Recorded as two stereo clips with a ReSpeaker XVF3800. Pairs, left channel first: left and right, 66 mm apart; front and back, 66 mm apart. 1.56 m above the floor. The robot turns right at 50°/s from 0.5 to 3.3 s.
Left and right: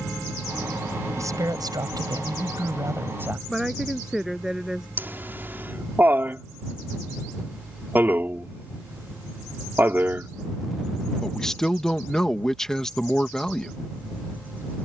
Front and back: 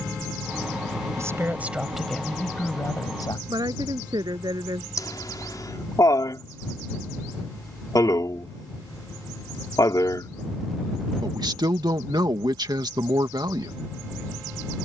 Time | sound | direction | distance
1.2 | a woman speaking | 135° right | ?
3.5 | a woman speaking | 175° right | ?
5.0 | laughter | 30° right | ?
11.2 | a man speaking | 170° left | ?